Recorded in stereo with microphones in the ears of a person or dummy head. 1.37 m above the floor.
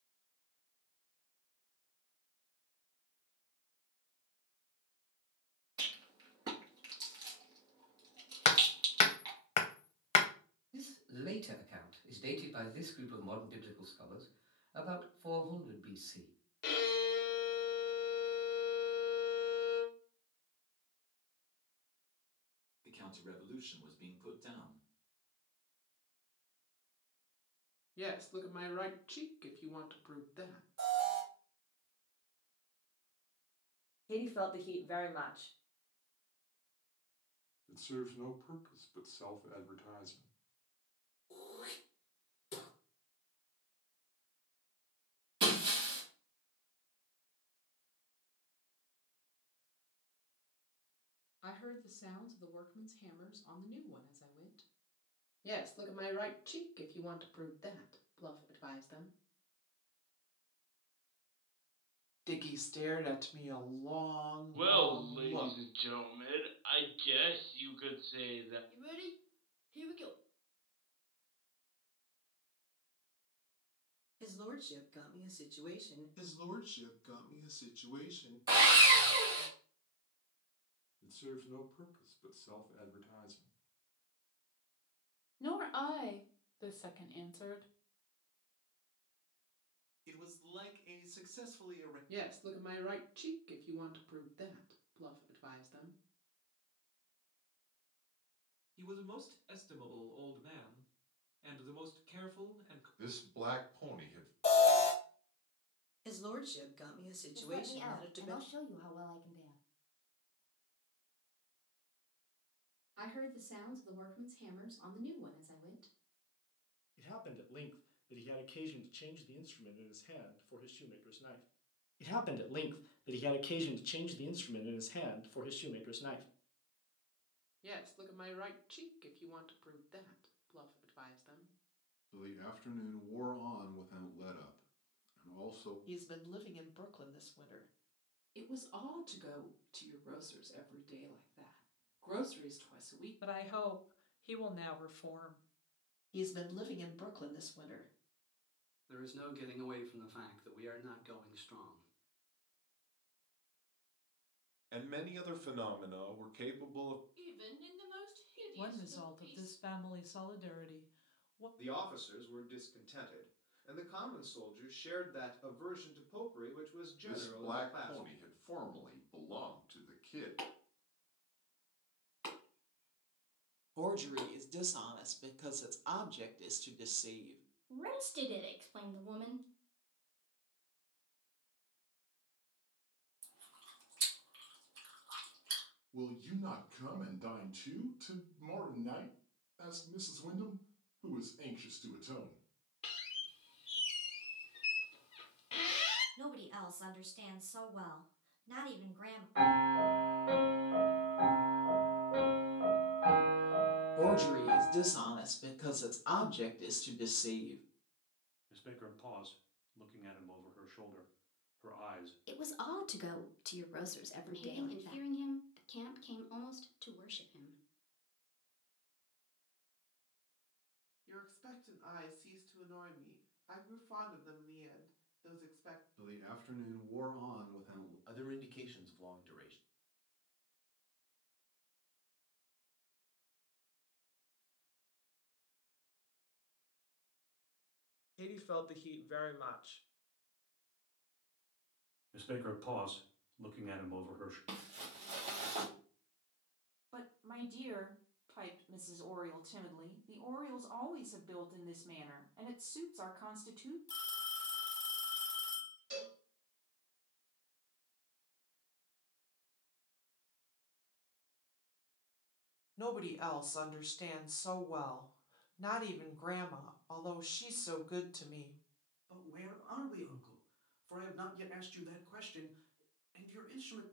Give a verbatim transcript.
This later account is dated by this group of modern biblical scholars about four hundred B C. The counter-revolution was being put down. Yes, look at my right cheek if you want to prove that. Katie felt the heat very much. It serves no purpose but self-advertisement. I heard the sounds of the workmen's hammers on the new one as I went. Yes, look at my right cheek if you want to prove that, Bluff advised them. Dickie stared at me a long, Well, long ladies look. and gentlemen, I guess you could say that... You ready? Here we go. His lordship got me a situation. His lordship got me a situation. It serves no purpose but self-advertisement. Nor I, the second answered. It was like a successfully erect... Yes, look at my right cheek if you want to prove that, Bluff advised them. He was a most estimable old man, and the most careful and... This black pony had... His lordship got me a situation. Just let me out, and I'll show you how well I can dance. I heard the sounds of the workmen's hammers on the new one as I went. It happened at length that he had occasion to change the instrument in his hand for his shoemaker's knife. It happened at length that he had occasion to change the instrument in his hand for his shoemaker's knife. Yes, look at my right cheek if you want to prove that, Bluff advised them. So the afternoon wore on without let up, and also... He's been living in Brooklyn this winter. It was odd to go to your grocer's every day like that. Groceries twice a week. But I hope he will now reform. He's been living in Brooklyn this winter. There is no getting away from the fact that we are not going strong. And many other phenomena were capable of... Even in the most hideous... One result of this family solidarity... What... The officers were discontented, and the common soldiers shared that aversion to popery which was general. This black pony had formerly belonged to the kid. Forgery is dishonest because its object is to deceive. Rest did it, explained the woman. Will you not come and dine too tomorrow night? Asked Missus Wyndham, who was anxious to atone. Nobody else understands so well, not even Grandma. Forgery is dishonest because its object is to deceive. Miss Baker paused, looking at him over her shoulder, her eyes. It was odd to go to your grocer's every day like and that. Fearing him, the camp came almost to worship him. Your expectant eyes ceased to annoy me. I grew fond of them in the end. Those expect... So the afternoon wore on without other indications of long duration. Katie felt the heat very much. Miss Baker paused, looking at him over her shoulder. But, my dear, piped Missus Oriole timidly, the Orioles always have built in this manner, and it suits our constitution. Nobody else understands so well. Not even Grandma, although she's so good to me. But where are we, Uncle? For I have not yet asked you that question, and your instrument...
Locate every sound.
5.8 s a rattle: 25° right (ahead or behind), 1.1 m
8.4 s hammering: 40° left (ahead or behind), 0.5 m
10.7 s a man speaking: 25° right (ahead or behind), 1.7 m
16.6 s a violin: 50° left (ahead or behind), 0.5 m
22.8 s a man speaking: 15° right (ahead or behind), 1.0 m
28.0 s a woman speaking: 10° left (ahead or behind), 1.0 m
30.8 s an alarm: 65° right (ahead or behind), 1.7 m
34.1 s a woman speaking: 10° left (ahead or behind), 0.6 m
37.7 s a man speaking: 15° left (ahead or behind), 0.9 m
41.3 s throat clearing: 35° left (ahead or behind), 0.8 m
45.4 s breaking glass: 30° right (ahead or behind), 1.0 m
51.4 s a woman speaking: 50° left (ahead or behind), 0.7 m
55.4 s a woman speaking: 15° left (ahead or behind), 1.2 m
62.3 s a woman speaking: 15° left (ahead or behind), 0.8 m
64.5 s laughter: 80° right, 0.7 m
68.7 s a child speaking: 5° right (ahead or behind), 0.6 m
74.2 s a man speaking: 15° right (ahead or behind), 1.5 m
76.2 s a man speaking: 50° left (ahead or behind), 1.0 m
78.5 s sawing: 20° right (ahead or behind), 0.8 m
81.0 s a man speaking: 40° left (ahead or behind), 1.1 m
85.4 s a woman speaking: 25° left (ahead or behind), 0.6 m
90.1 s a man speaking: 60° right (ahead or behind), 1.0 m
92.1 s a woman speaking: 60° right (ahead or behind), 0.6 m
98.8 s a man speaking: 30° right (ahead or behind), 1.8 m
103.0 s a man speaking: 55° right (ahead or behind), 1.3 m
104.4 s an alarm: 35° left (ahead or behind), 0.6 m
106.0 s a man speaking: 5° left (ahead or behind), 0.8 m
107.3 s a woman speaking: 70° left (ahead or behind), 0.6 m
113.0 s a woman speaking: 65° right (ahead or behind), 1.4 m
117.0 s a man speaking: 45° left (ahead or behind), 0.7 m
122.0 s a man speaking: 50° left (ahead or behind), 0.8 m
127.6 s a woman speaking: centre (ahead or behind), 0.6 m
132.1 s a man speaking: 50° left (ahead or behind), 0.9 m
135.9 s a woman speaking: 30° left (ahead or behind), 0.6 m
138.3 s a woman speaking: 20° right (ahead or behind), 1.0 m
143.2 s a woman speaking: 70° left (ahead or behind), 0.6 m
146.1 s a woman speaking: 20° left (ahead or behind), 1.2 m
148.9 s a man speaking: 5° right (ahead or behind), 0.8 m
154.7 s a man speaking: 45° right (ahead or behind), 0.6 m
157.2 s a woman speaking: 30° right (ahead or behind), 1.4 m
158.6 s a woman speaking: 55° left (ahead or behind), 0.5 m
161.6 s a man speaking: 5° left (ahead or behind), 0.8 m
167.1 s a man speaking: 15° left (ahead or behind), 1.0 m
170.4 s chopping: 5° right (ahead or behind), 1.7 m
173.8 s a woman speaking: 30° right (ahead or behind), 0.5 m
177.7 s a woman speaking: 35° right (ahead or behind), 0.6 m
183.2 s chewing: 65° right (ahead or behind), 1.4 m
185.9 s a man speaking: 60° right (ahead or behind), 0.9 m
192.8 s a squeak: 35° left (ahead or behind), 0.5 m
196.2 s a woman speaking: 65° right (ahead or behind), 1.3 m
199.3 s a piano: 65° right (ahead or behind), 1.6 m
204.0 s a woman speaking: 45° left (ahead or behind), 0.8 m
208.5 s a man speaking: centre (ahead or behind), 0.7 m
212.3 s a woman speaking: 70° left (ahead or behind), 0.6 m
214.3 s a woman speaking: 35° left (ahead or behind), 0.8 m
221.1 s a woman speaking: 40° right (ahead or behind), 1.2 m
226.0 s a man speaking: 75° right (ahead or behind), 0.8 m
228.1 s a man speaking: 5° left (ahead or behind), 0.9 m
238.2 s a woman speaking: 60° left (ahead or behind), 0.6 m
242.1 s a man speaking: 70° right (ahead or behind), 1.1 m
244.5 s crumpling: 30° right (ahead or behind), 0.7 m
246.9 s a woman speaking: 25° right (ahead or behind), 0.6 m
253.9 s a phone ringing: 15° left (ahead or behind), 0.9 m
255.9 s a cowbell: 40° right (ahead or behind), 1.7 m
262.8 s a woman speaking: 25° left (ahead or behind), 0.6 m
269.1 s a man speaking: 80° right, 1.2 m